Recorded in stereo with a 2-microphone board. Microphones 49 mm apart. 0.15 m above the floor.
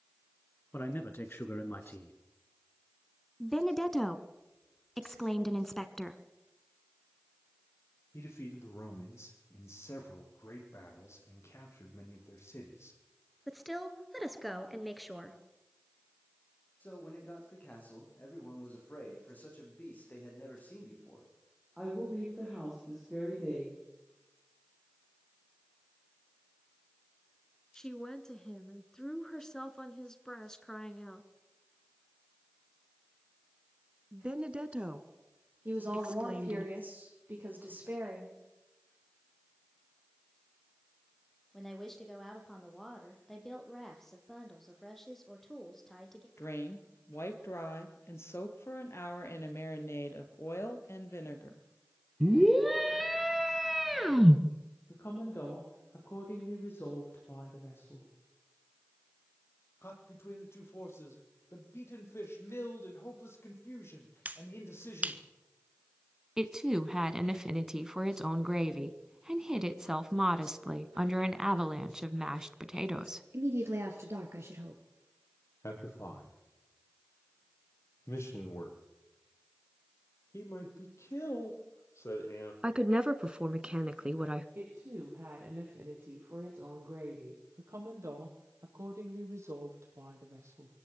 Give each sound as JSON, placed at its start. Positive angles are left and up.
{"t": 0.7, "sound": "a man speaking", "side_deg": 50, "distance_m": 2.0}
{"t": 3.4, "sound": "a woman speaking", "side_deg": 5, "distance_m": 1.3}
{"t": 8.1, "sound": "a man speaking", "side_deg": 70, "distance_m": 5.5}
{"t": 13.5, "sound": "a woman speaking", "side_deg": 0, "distance_m": 2.5}
{"t": 16.8, "sound": "a man speaking", "side_deg": 35, "distance_m": 9.5}
{"t": 21.8, "sound": "a woman speaking", "side_deg": 0, "distance_m": 9.5}
{"t": 27.8, "sound": "a woman speaking", "side_deg": 10, "distance_m": 2.0}
{"t": 34.1, "sound": "a woman speaking", "side_deg": -20, "distance_m": 1.8}
{"t": 35.6, "sound": "a woman speaking", "side_deg": -40, "distance_m": 8.5}
{"t": 41.5, "sound": "a woman speaking", "side_deg": 5, "distance_m": 5.0}
{"t": 46.4, "sound": "a woman speaking", "side_deg": 65, "distance_m": 3.0}
{"t": 52.2, "sound": "a scream", "side_deg": -5, "distance_m": 1.5}
{"t": 54.9, "sound": "a woman speaking", "side_deg": 55, "distance_m": 7.5}
{"t": 59.8, "sound": "a man speaking", "side_deg": 65, "distance_m": 6.5}
{"t": 64.2, "sound": "a finger snap", "side_deg": -35, "distance_m": 1.5}
{"t": 66.4, "sound": "a woman speaking", "side_deg": -10, "distance_m": 1.3}
{"t": 73.3, "sound": "a woman speaking", "side_deg": -65, "distance_m": 3.0}
{"t": 75.6, "sound": "a man speaking", "side_deg": 75, "distance_m": 5.5}
{"t": 80.3, "sound": "a man speaking", "side_deg": 75, "distance_m": 5.5}
{"t": 82.6, "sound": "a woman speaking", "side_deg": -20, "distance_m": 1.2}
{"t": 84.5, "sound": "a woman speaking", "side_deg": -45, "distance_m": 5.5}
{"t": 87.6, "sound": "a woman speaking", "side_deg": -80, "distance_m": 6.0}